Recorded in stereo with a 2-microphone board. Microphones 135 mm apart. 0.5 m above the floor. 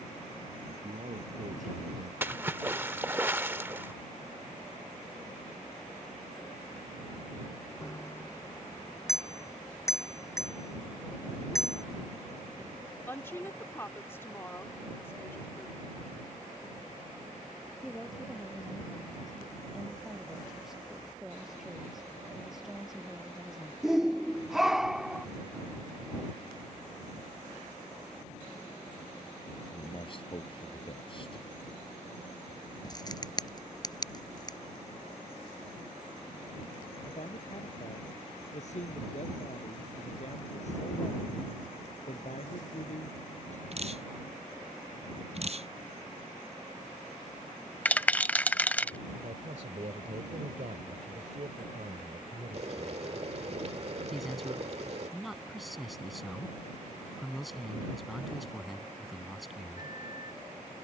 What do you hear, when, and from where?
0.8 s a man speaking: 65° right (ahead or behind)
2.2 s a splash: 15° right (ahead or behind)
7.8 s a bicycle bell: 20° left (ahead or behind)
13.1 s a woman speaking: 15° left (ahead or behind)
17.8 s a woman speaking: 5° right (ahead or behind)
23.8 s a shout: 5° right (ahead or behind)
29.7 s a man speaking: 40° left (ahead or behind)
32.8 s a crack: 30° left (ahead or behind)
37.1 s a man speaking: 55° left (ahead or behind)
43.7 s dripping: 50° right (ahead or behind)
47.9 s a rattle: 10° left (ahead or behind)
49.2 s a man speaking: 60° right (ahead or behind)
52.5 s boiling: 50° right (ahead or behind)
54.1 s a man speaking: centre (ahead or behind)
59.8 s a microwave: 30° right (ahead or behind)